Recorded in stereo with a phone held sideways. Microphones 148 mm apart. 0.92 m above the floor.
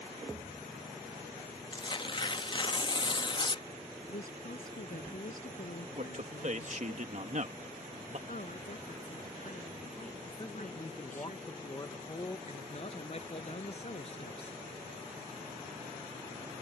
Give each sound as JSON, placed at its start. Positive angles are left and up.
{"t": 1.7, "sound": "tearing paper", "side_deg": 30}
{"t": 4.1, "sound": "a woman speaking", "side_deg": 85}
{"t": 6.0, "sound": "a man speaking", "side_deg": -55}
{"t": 8.3, "sound": "a woman speaking", "side_deg": 60}
{"t": 10.4, "sound": "a man speaking", "side_deg": 30}
{"t": 12.5, "sound": "a man speaking", "side_deg": 45}